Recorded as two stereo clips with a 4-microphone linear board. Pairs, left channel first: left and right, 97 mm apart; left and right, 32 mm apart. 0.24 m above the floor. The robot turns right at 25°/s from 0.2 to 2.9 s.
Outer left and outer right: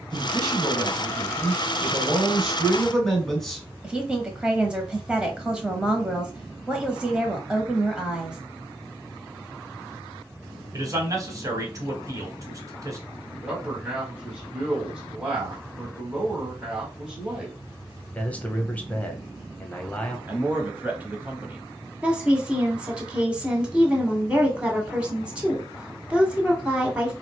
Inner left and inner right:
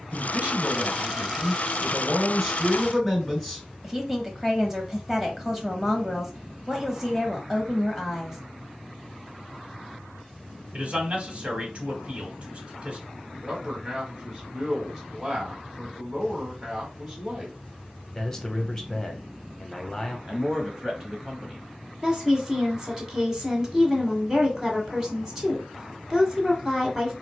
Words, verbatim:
additional ratification with a long string of amendments. If you think the Cragans are pathetic cultural mongrels, what you'll see there will open your eyes. It is unnecessary to appeal to statistics. The upper half of his bill was black, but the lower half was white. That is the river's bed, and I lie on. And more of a threat to the company. Thus we see in such a case, and even among very clever persons too, those who reply by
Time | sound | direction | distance
0.1 | a man speaking | 65° right | 1.9 m
3.8 | a woman speaking | 10° right (ahead or behind) | 0.9 m
10.7 | a man speaking | 35° right (ahead or behind) | 1.3 m
13.3 | a man speaking | 10° right (ahead or behind) | 1.4 m
18.1 | a man speaking | 15° left (ahead or behind) | 0.9 m
20.3 | a man speaking | 15° right (ahead or behind) | 1.0 m
22.0 | a woman speaking | 10° right (ahead or behind) | 1.8 m